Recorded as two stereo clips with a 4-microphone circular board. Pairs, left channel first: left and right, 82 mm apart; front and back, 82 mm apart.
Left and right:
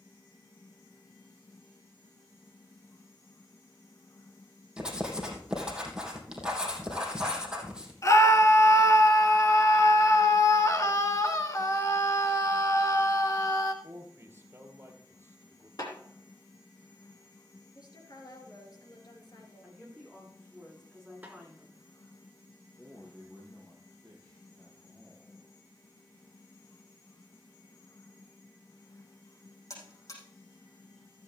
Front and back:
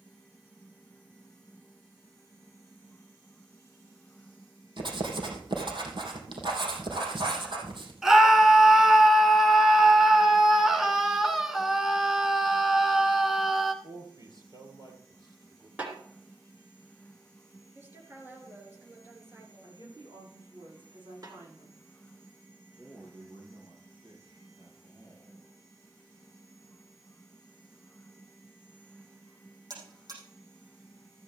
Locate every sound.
4.8 s writing: 170° right, 3 m
8.0 s a scream: 95° left, 1.6 m
13.8 s a man speaking: 150° right, 3 m
15.8 s a snare drum: 110° left, 2.5 m
17.8 s a woman speaking: 115° left, 3.5 m
19.6 s a woman speaking: 175° left, 8.5 m
21.2 s a snare drum: 155° right, 1.7 m
22.8 s a man speaking: 165° left, 6.5 m
29.7 s a buzzer: 135° left, 5 m